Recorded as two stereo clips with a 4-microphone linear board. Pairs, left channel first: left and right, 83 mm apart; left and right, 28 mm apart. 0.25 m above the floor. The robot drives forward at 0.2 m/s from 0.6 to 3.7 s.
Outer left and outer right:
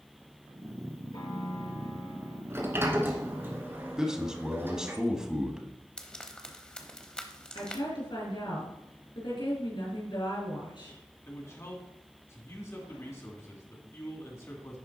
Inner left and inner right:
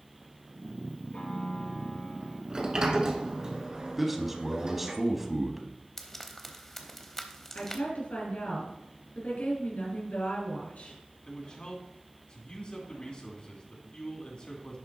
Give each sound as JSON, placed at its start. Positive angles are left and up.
{"t": 1.1, "sound": "a piano", "side_deg": 65, "distance_m": 4.5}
{"t": 2.5, "sound": "a sliding door", "side_deg": -30, "distance_m": 1.2}
{"t": 4.0, "sound": "a man speaking", "side_deg": -5, "distance_m": 1.3}
{"t": 6.0, "sound": "frying", "side_deg": 10, "distance_m": 0.9}
{"t": 7.5, "sound": "a woman speaking", "side_deg": 70, "distance_m": 3.5}
{"t": 11.3, "sound": "a man speaking", "side_deg": 35, "distance_m": 2.5}